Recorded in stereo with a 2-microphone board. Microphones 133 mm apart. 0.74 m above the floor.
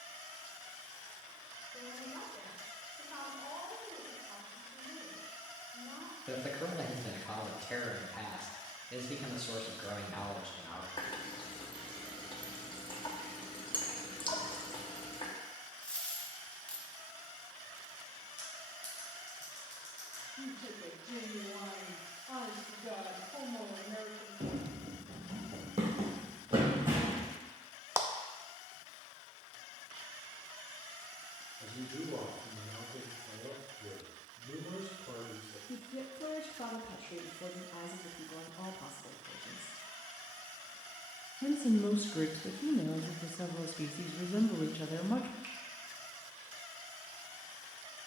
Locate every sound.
1.7 s a woman speaking: 10° right (ahead or behind), 2.5 m
6.3 s a man speaking: 5° left (ahead or behind), 1.2 m
11.0 s a running tap: 35° left (ahead or behind), 0.8 m
15.8 s a dropped coin: 10° left (ahead or behind), 0.9 m
18.4 s cutlery clinking: 80° right, 2.5 m
20.4 s a woman speaking: 25° right (ahead or behind), 1.3 m
24.4 s running footsteps: 65° right (ahead or behind), 1.9 m; by 27.3 s 30° right (ahead or behind), 3 m
28.0 s a clap: 20° right (ahead or behind), 0.5 m
31.6 s a man speaking: 75° right (ahead or behind), 2.5 m
35.7 s a woman speaking: 45° left (ahead or behind), 0.7 m
41.4 s a woman speaking: 15° left (ahead or behind), 0.5 m
45.4 s a finger snap: 15° right (ahead or behind), 1.1 m